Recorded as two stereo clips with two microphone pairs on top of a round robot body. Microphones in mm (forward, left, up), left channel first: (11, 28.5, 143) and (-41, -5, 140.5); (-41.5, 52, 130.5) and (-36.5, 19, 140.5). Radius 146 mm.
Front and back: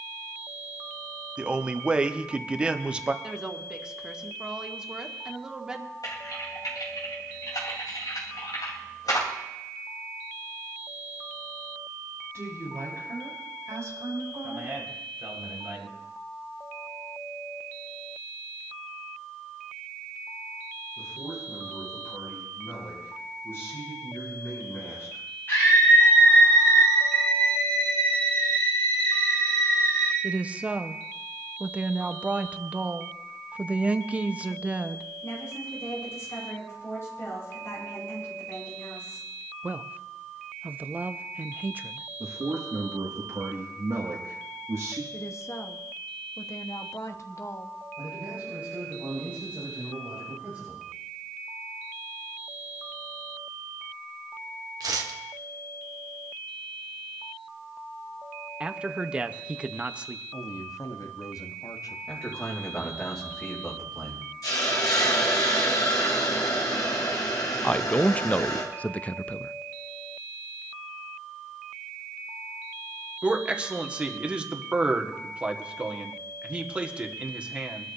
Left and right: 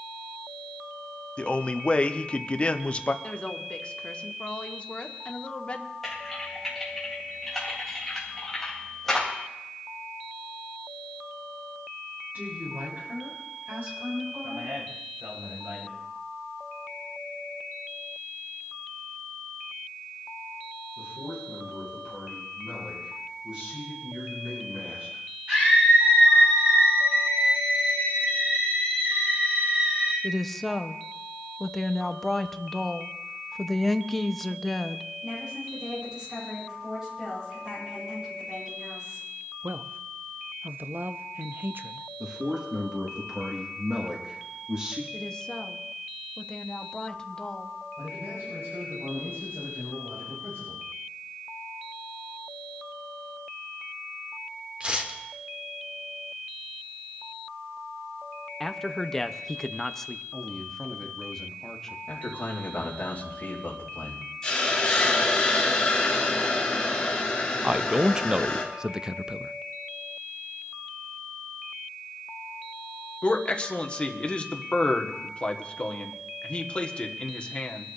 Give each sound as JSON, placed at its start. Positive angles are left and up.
{"t": 1.4, "sound": "a man speaking", "azimuth_deg": 140, "distance_m": 1.2}
{"t": 3.2, "sound": "a woman speaking", "azimuth_deg": 135, "distance_m": 2.0}
{"t": 6.0, "sound": "typing on a keyboard", "azimuth_deg": 15, "distance_m": 4.0}
{"t": 12.3, "sound": "a woman speaking", "azimuth_deg": -110, "distance_m": 7.0}
{"t": 14.4, "sound": "a man speaking", "azimuth_deg": -80, "distance_m": 5.0}
{"t": 21.0, "sound": "a man speaking", "azimuth_deg": -20, "distance_m": 9.5}
{"t": 25.5, "sound": "a scream", "azimuth_deg": -25, "distance_m": 7.0}
{"t": 30.2, "sound": "a woman speaking", "azimuth_deg": 155, "distance_m": 1.2}
{"t": 35.2, "sound": "a woman speaking", "azimuth_deg": -15, "distance_m": 6.5}
{"t": 39.6, "sound": "a man speaking", "azimuth_deg": -95, "distance_m": 0.7}
{"t": 42.2, "sound": "a man speaking", "azimuth_deg": -160, "distance_m": 2.0}
{"t": 45.1, "sound": "a woman speaking", "azimuth_deg": 50, "distance_m": 1.3}
{"t": 48.0, "sound": "a man speaking", "azimuth_deg": -85, "distance_m": 6.0}
{"t": 54.8, "sound": "tearing paper", "azimuth_deg": -145, "distance_m": 1.7}
{"t": 58.6, "sound": "a man speaking", "azimuth_deg": 150, "distance_m": 1.0}
{"t": 60.3, "sound": "a man speaking", "azimuth_deg": 25, "distance_m": 1.5}
{"t": 62.1, "sound": "a man speaking", "azimuth_deg": 95, "distance_m": 2.5}
{"t": 64.4, "sound": "a hiss", "azimuth_deg": 30, "distance_m": 4.0}
{"t": 67.6, "sound": "a man speaking", "azimuth_deg": -5, "distance_m": 0.6}
{"t": 73.2, "sound": "a man speaking", "azimuth_deg": 140, "distance_m": 1.7}